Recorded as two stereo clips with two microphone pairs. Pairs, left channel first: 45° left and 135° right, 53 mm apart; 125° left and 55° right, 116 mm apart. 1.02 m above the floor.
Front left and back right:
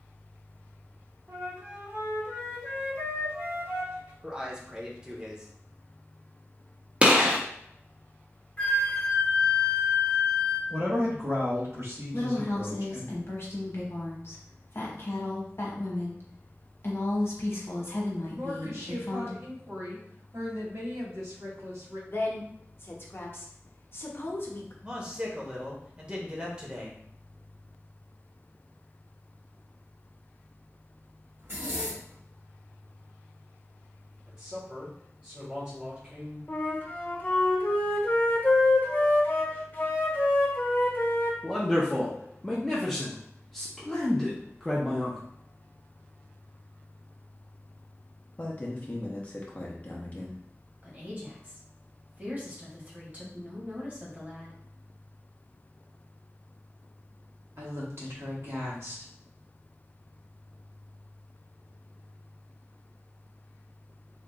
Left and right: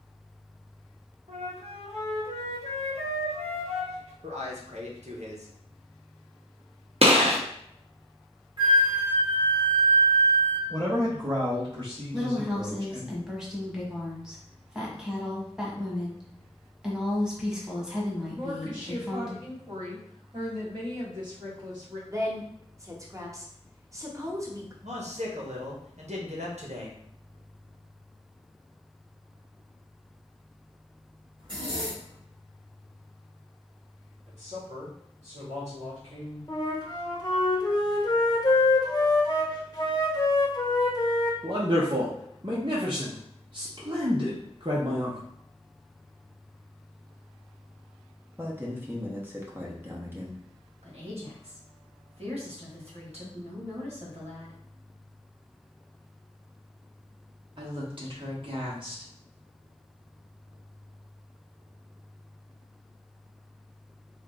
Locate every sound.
1.3 s a flute: 80° right, 1.3 m
4.2 s a man speaking: 55° right, 1.0 m
7.0 s a gunshot: 70° right, 0.7 m
8.6 s a flute: 20° right, 1.1 m
10.7 s a man speaking: 105° right, 1.9 m
12.1 s a woman speaking: 25° left, 1.2 m
18.4 s a woman speaking: 105° right, 2.0 m
22.1 s a woman speaking: 5° left, 0.9 m
24.8 s a man speaking: 65° right, 1.1 m
31.4 s a zipper: 100° right, 1.6 m
34.3 s a man speaking: 80° right, 1.4 m
36.5 s a flute: 85° left, 0.9 m
41.4 s a man speaking: 40° right, 0.8 m
48.4 s a man speaking: 5° left, 0.7 m
50.8 s a woman speaking: 80° right, 1.7 m
57.6 s a woman speaking: 95° right, 1.5 m